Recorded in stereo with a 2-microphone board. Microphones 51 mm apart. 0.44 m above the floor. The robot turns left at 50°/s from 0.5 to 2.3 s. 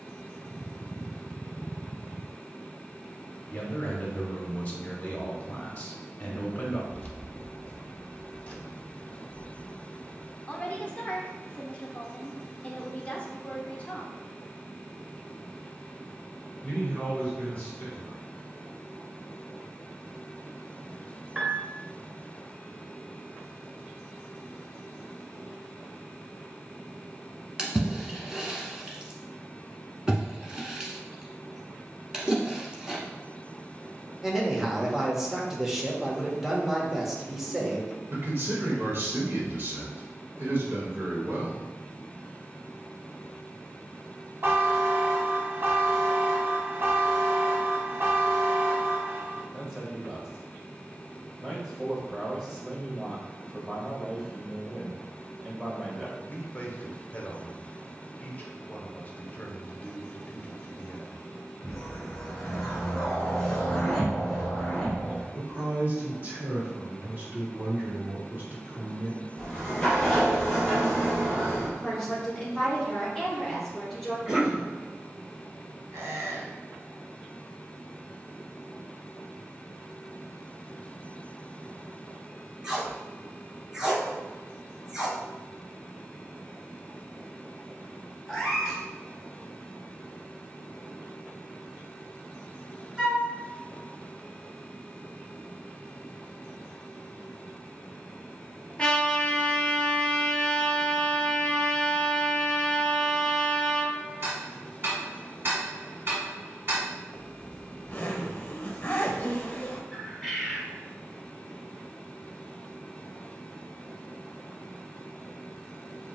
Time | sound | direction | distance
3.5 | a man speaking | 30° left (ahead or behind) | 1.0 m
6.9 | keys jangling | 25° left (ahead or behind) | 0.7 m
10.5 | a woman speaking | 25° left (ahead or behind) | 0.7 m
16.6 | a man speaking | 25° left (ahead or behind) | 2 m
21.4 | a piano | 15° right (ahead or behind) | 0.8 m
27.6 | a splash | 15° right (ahead or behind) | 1.0 m
34.2 | a man speaking | 10° right (ahead or behind) | 1.0 m
38.1 | a man speaking | 50° right (ahead or behind) | 1.6 m
44.4 | a buzzer | 45° right (ahead or behind) | 0.7 m
49.5 | a man speaking | 5° right (ahead or behind) | 1.8 m
56.2 | a man speaking | 35° left (ahead or behind) | 0.9 m
61.6 | a whoosh | 15° left (ahead or behind) | 1.6 m
65.3 | a man speaking | 40° right (ahead or behind) | 1.7 m
69.4 | a sliding door | 15° left (ahead or behind) | 1.8 m
71.8 | a woman speaking | 10° left (ahead or behind) | 1.8 m
74.3 | a cough | 15° right (ahead or behind) | 1.8 m
75.9 | a squeak | 60° right (ahead or behind) | 1.6 m
82.6 | tape being pulled | 10° right (ahead or behind) | 1.1 m
88.3 | a cat meowing | 5° left (ahead or behind) | 2.0 m
93.0 | a flute | 15° right (ahead or behind) | 1.8 m
98.8 | a trumpet | 15° left (ahead or behind) | 1.4 m
104.2 | ticking | 50° right (ahead or behind) | 1.7 m
107.1 | a zipper | 35° left (ahead or behind) | 0.8 m
109.9 | a bird | centre (ahead or behind) | 1.3 m